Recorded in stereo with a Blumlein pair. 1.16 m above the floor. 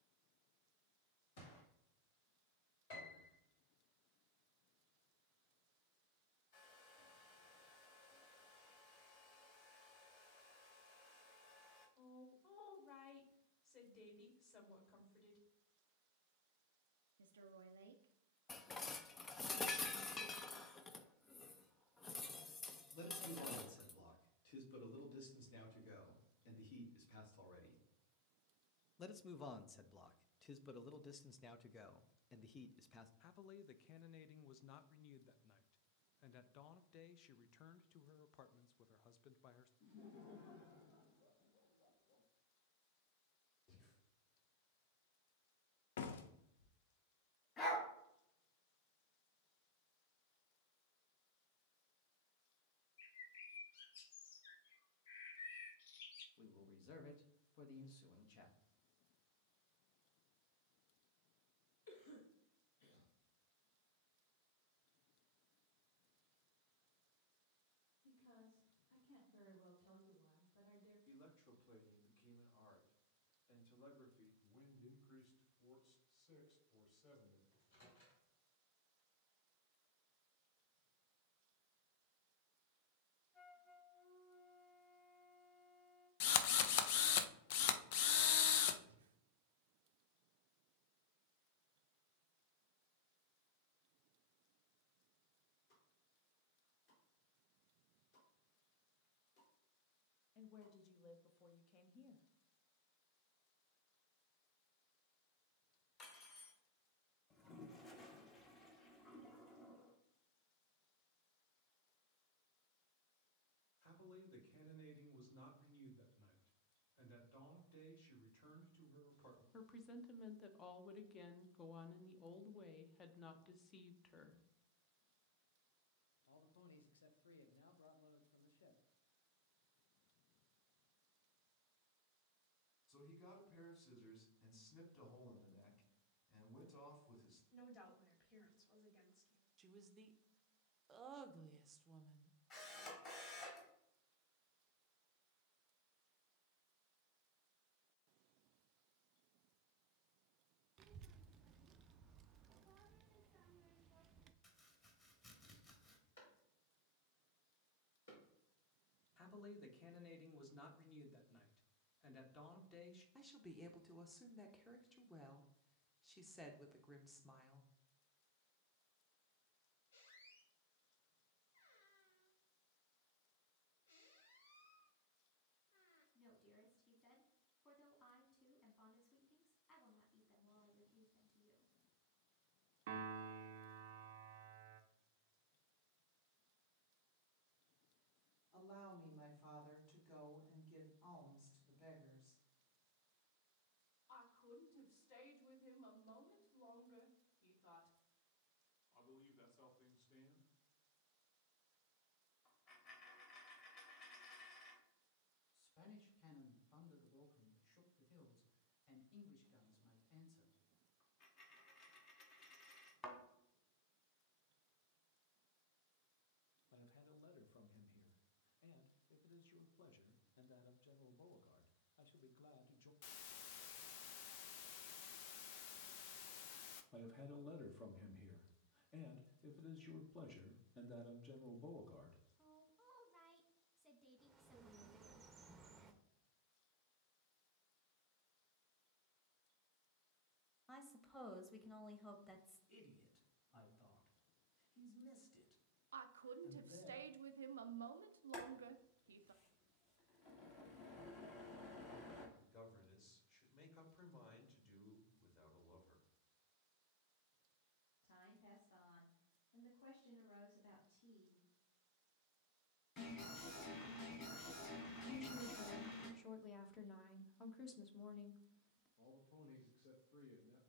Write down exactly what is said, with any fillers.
Oh, all right, said Davy, somewhat comforted. Mister Roylake? Let us move on, said Block. 'Tis but a little distance now to go, and the heat is past already. Let us move on, said Block. 'Tis but a little distance now to go, and the heat is past. Happily, the cannonading was not renewed that night, and at dawn of day she returned to her apartments with her husband by her side. We will reserve it for the ensuing chapter. Because I can't very well tell you why, but I dare. Electroplating became an art, and telegraphy, wind increased to force six or seven. And where did you live before you came here? Happily, the cannonading was not renewed that night, and at dawn of day she returned to her apartment. Her presentiment that all would again go on in the old way had not deceived her. All the ponies except three have now brought loads from the ship. So he got a pair of scissors and snipped a hole in the neck and went off with his... No doubt my appearance was against you. She was the ugliest woman. Happily, the cannonading was not renewed that night. And at dawn of day, she... I shall be able to assume that character well, she said with a grim smile. No, dearest, he said, for though I, too, am fond of sweet things, I will not eat them while I refuse them to you. Allow me, my father, to go and give alms to the beggars. I couldn't have stayed with him a moment longer, he thought. I believe that's how things stand. Spanish cannon thundered a welcome that shook the hills, and English guns made answer. I have had a letter from him here. And, if it is your pleasure, and that of General Beauregard, I shall be glad to join... I have had a letter from him here. And, if it is your pleasure, and that of General Beauregard... Oh, all right, said Davy, so I suppose we can only hope that's... Idiot, I thought. He's missed it. I couldn't and have then... stayed with him a moment longer, he thought. The governess should make up her mind to do without a lover. Time passed on, and the question arose about tea. Shortly after nine, on Christmas morning. All the ponies except three have now.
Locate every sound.
1.4 s a gunshot: 55° left, 2 m
2.9 s a piano: 55° left, 3 m
6.5 s a hair dryer: 50° left, 2.5 m
12.0 s a woman speaking: 40° left, 3 m
17.2 s a woman speaking: 70° right, 0.5 m
18.5 s dishes clattering: 20° left, 0.6 m
22.9 s a man speaking: 55° left, 1.8 m
29.0 s a man speaking: 25° left, 0.6 m
33.2 s a man speaking: 40° left, 0.5 m
39.8 s laughter: 45° left, 1.0 m
43.7 s breathing: 40° left, 1.5 m
46.0 s a door slam: 60° left, 0.5 m
47.6 s a dog barking: 25° left, 3 m
53.0 s a bird: 55° left, 0.7 m
56.4 s a man speaking: 50° left, 1.2 m
61.9 s a cough: 60° left, 1.3 m
68.0 s a woman speaking: 65° left, 2 m
71.1 s a man speaking: 55° left, 2 m
74.4 s a man speaking: 35° left, 3.5 m
77.5 s a microwave: 65° left, 4 m
83.3 s a flute: 30° left, 2.5 m
86.2 s a drill: 50° left, 0.5 m
88.9 s breathing: 70° right, 0.7 m
95.7 s a pop: 50° left, 3.5 m
100.3 s a woman speaking: 35° left, 0.9 m
106.0 s cutlery clinking: 40° left, 2.5 m
107.3 s a toilet flushing: 20° left, 1.1 m
113.8 s a man speaking: 60° left, 3.5 m
119.5 s a woman speaking: 25° left, 1.0 m
126.3 s a man speaking: 65° left, 0.8 m
132.9 s a man speaking: 30° left, 3.5 m
137.5 s a woman speaking: 35° left, 3 m
139.6 s a woman speaking: 25° right, 0.8 m
142.5 s a camera shutter: 30° left, 3 m
150.8 s a child speaking: 30° right, 0.5 m
154.4 s chopping: 20° left, 1.7 m
156.2 s a clap: 70° left, 3.5 m
159.2 s a man speaking: 30° left, 1.5 m
163.2 s a woman speaking: 5° left, 0.9 m
169.9 s a squeak: 65° left, 0.9 m
176.2 s a woman speaking: 25° left, 2.5 m
182.9 s a piano: 55° right, 0.7 m
188.5 s a woman speaking: 40° left, 2.5 m
194.1 s a woman speaking: 60° left, 3 m
198.9 s a man speaking: 45° left, 2.5 m
202.4 s a dropped coin: 35° left, 2.5 m
205.5 s a man speaking: 40° left, 3.5 m
211.0 s a dropped coin: 35° left, 1.3 m
213.0 s a thud: 20° left, 2.0 m
216.7 s a man speaking: 60° left, 0.8 m
223.0 s a hiss: 50° left, 0.6 m
226.9 s a man speaking: 25° left, 1.0 m
232.4 s a woman speaking: straight ahead, 1.4 m
234.2 s a bird: 15° right, 0.8 m
240.7 s a woman speaking: 10° left, 1.4 m
242.7 s a man speaking: 30° left, 2.5 m
245.9 s a woman speaking: 70° right, 0.5 m
248.3 s boiling: 45° left, 2 m
252.4 s a man speaking: 40° left, 3 m
258.0 s a woman speaking: 65° left, 1.5 m
263.0 s an alarm: 35° left, 3.5 m
265.1 s a woman speaking: 25° left, 1.2 m
269.0 s a man speaking: 55° left, 1.3 m